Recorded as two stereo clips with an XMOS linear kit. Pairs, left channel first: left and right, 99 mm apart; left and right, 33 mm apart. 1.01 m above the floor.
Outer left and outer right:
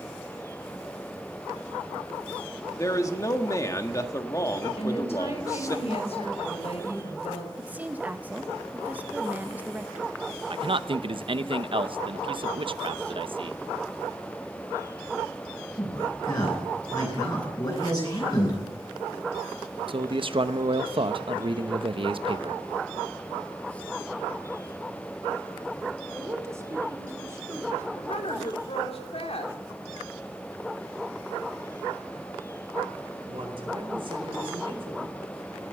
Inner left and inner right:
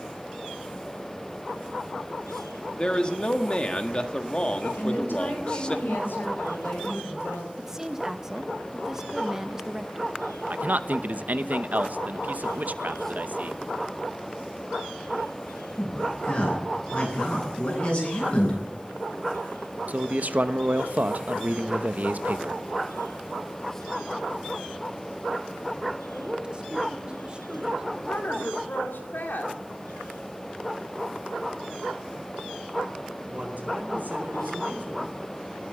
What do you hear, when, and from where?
2.8 s a man speaking: 35° left (ahead or behind), 1.5 m
4.8 s a woman speaking: 85° left, 5 m
7.6 s a woman speaking: 15° right (ahead or behind), 1.2 m
10.5 s a man speaking: 60° right (ahead or behind), 0.7 m
15.8 s a man speaking: 40° left (ahead or behind), 9 m
19.9 s a man speaking: 60° right (ahead or behind), 0.9 m
26.1 s a man speaking: 25° right (ahead or behind), 3 m
27.9 s a woman speaking: 80° left, 2.5 m
33.1 s a woman speaking: 60° right (ahead or behind), 4.5 m